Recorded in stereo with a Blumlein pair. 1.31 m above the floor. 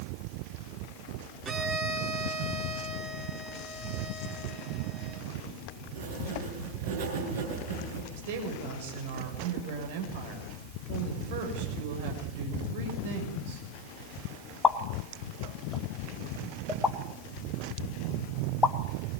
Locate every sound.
1.4 s a violin: 25° right, 4 m
5.9 s writing: 55° right, 7 m
8.2 s a woman speaking: 55° right, 6.5 m
14.6 s a pop: 15° left, 1.6 m